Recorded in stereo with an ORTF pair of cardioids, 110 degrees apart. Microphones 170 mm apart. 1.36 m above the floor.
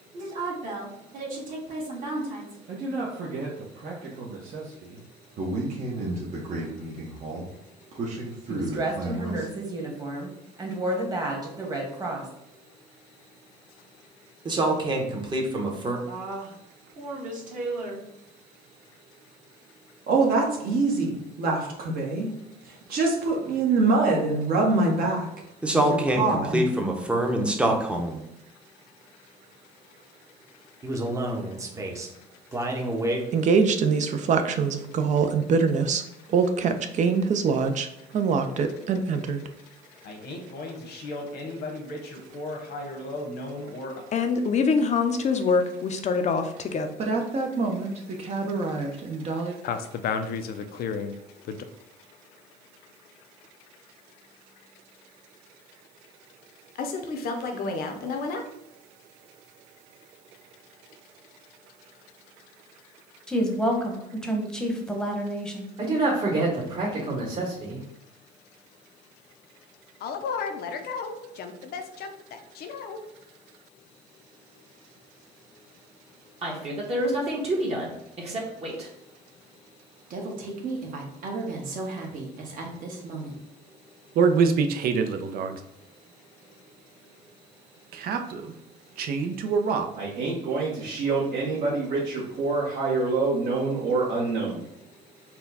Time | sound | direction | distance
0.1 | a woman speaking | 55° right | 1.8 m
2.7 | a man speaking | 55° right | 1.0 m
5.4 | a man speaking | 45° right | 1.0 m
8.5 | a woman speaking | 25° right | 1.3 m
14.4 | a man speaking | 25° right | 1.0 m
16.1 | a woman speaking | 50° right | 1.5 m
20.1 | a woman speaking | 60° right | 1.3 m
25.6 | a man speaking | 5° right | 0.7 m
30.8 | a man speaking | 20° right | 0.8 m
33.3 | a woman speaking | 45° right | 0.5 m
40.0 | a man speaking | 70° left | 1.1 m
44.1 | a woman speaking | 45° left | 0.6 m
47.0 | a woman speaking | 40° right | 0.7 m
49.6 | a man speaking | 65° left | 0.5 m
56.8 | a woman speaking | 65° left | 0.8 m
63.3 | a woman speaking | 5° left | 0.9 m
65.8 | a man speaking | 55° right | 2 m
70.0 | a woman speaking | 65° left | 0.6 m
76.4 | a woman speaking | 40° right | 1.2 m
80.1 | a woman speaking | 55° right | 1.3 m
84.2 | a man speaking | 65° right | 0.6 m
87.9 | a man speaking | 65° right | 0.7 m
90.0 | a man speaking | 65° right | 1.4 m